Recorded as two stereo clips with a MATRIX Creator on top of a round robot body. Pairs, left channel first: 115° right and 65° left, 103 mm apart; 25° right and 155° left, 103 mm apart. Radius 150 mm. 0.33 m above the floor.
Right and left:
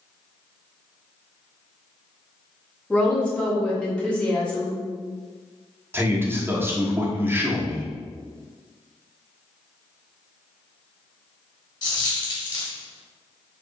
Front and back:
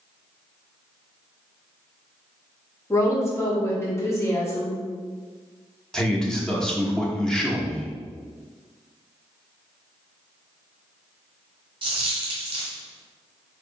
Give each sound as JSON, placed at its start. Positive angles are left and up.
{"t": 2.9, "sound": "a woman speaking", "azimuth_deg": -45, "distance_m": 1.6}
{"t": 5.9, "sound": "a man speaking", "azimuth_deg": 50, "distance_m": 1.1}
{"t": 11.8, "sound": "a dropped coin", "azimuth_deg": -160, "distance_m": 1.0}